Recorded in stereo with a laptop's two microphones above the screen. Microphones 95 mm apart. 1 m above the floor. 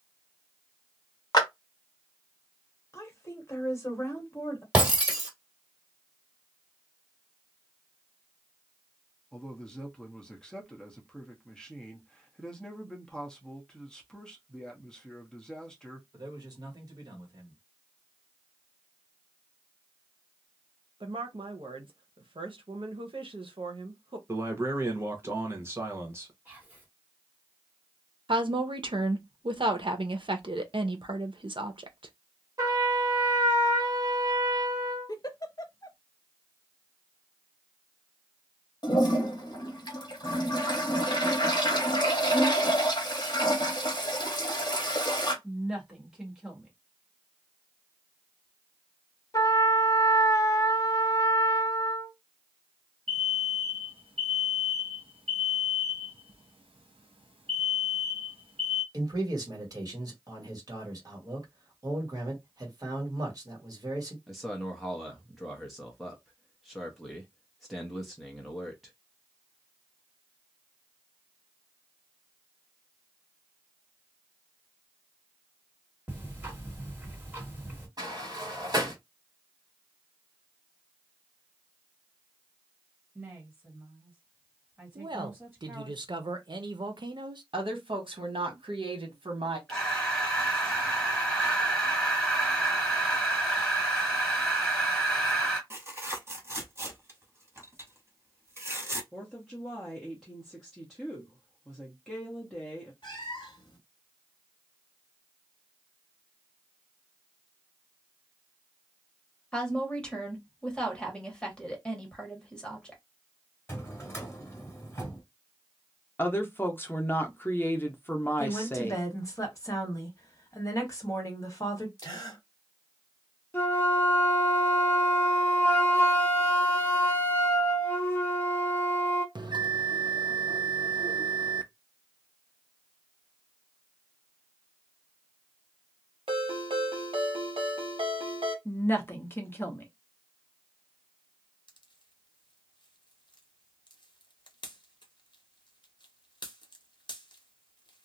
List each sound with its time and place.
1.3 s a clap: 45° left (ahead or behind), 0.6 m
2.9 s a woman speaking: 30° left (ahead or behind), 1.2 m
4.7 s breaking glass: 15° right (ahead or behind), 1.7 m
9.3 s a man speaking: 10° left (ahead or behind), 0.9 m
16.1 s a man speaking: 45° right (ahead or behind), 1.4 m
21.0 s a woman speaking: 70° right (ahead or behind), 0.6 m
24.3 s a man speaking: 30° right (ahead or behind), 1.0 m
26.4 s whispering: 20° right (ahead or behind), 1.5 m
28.3 s a woman speaking: 60° right (ahead or behind), 0.6 m
32.6 s a trumpet: 35° right (ahead or behind), 1.0 m
35.1 s a giggle: 40° left (ahead or behind), 0.5 m
38.8 s a toilet flushing: 50° left (ahead or behind), 1.0 m
45.4 s a woman speaking: 5° right (ahead or behind), 1.2 m
49.3 s a trumpet: 40° left (ahead or behind), 0.5 m
53.1 s an alarm: 75° right (ahead or behind), 0.7 m
58.9 s a man speaking: 40° right (ahead or behind), 1.4 m
64.3 s a man speaking: centre (ahead or behind), 0.7 m
76.1 s ticking: 20° right (ahead or behind), 1.6 m
78.0 s a sliding door: 45° right (ahead or behind), 1.5 m
83.2 s a woman speaking: 15° right (ahead or behind), 1.7 m
85.0 s a man speaking: 55° right (ahead or behind), 0.5 m
87.5 s a woman speaking: 65° right (ahead or behind), 1.2 m
89.7 s breathing: 10° left (ahead or behind), 0.8 m
95.7 s tearing paper: 25° right (ahead or behind), 0.6 m
99.1 s a woman speaking: centre (ahead or behind), 0.9 m
103.0 s a cat meowing: 55° left (ahead or behind), 1.1 m
109.5 s a woman speaking: 10° left (ahead or behind), 1.3 m
113.7 s a drawer: 25° left (ahead or behind), 0.8 m
116.2 s a woman speaking: 20° left (ahead or behind), 0.5 m
118.4 s a woman speaking: 35° left (ahead or behind), 1.2 m
122.0 s a gasp: 50° left (ahead or behind), 1.2 m
123.5 s a flute: 20° left (ahead or behind), 0.9 m
129.3 s a bell: 50° right (ahead or behind), 0.6 m
136.3 s a ringtone: 70° right (ahead or behind), 1.0 m
138.7 s a woman speaking: 25° left (ahead or behind), 0.8 m
141.7 s a pop: 55° left (ahead or behind), 0.6 m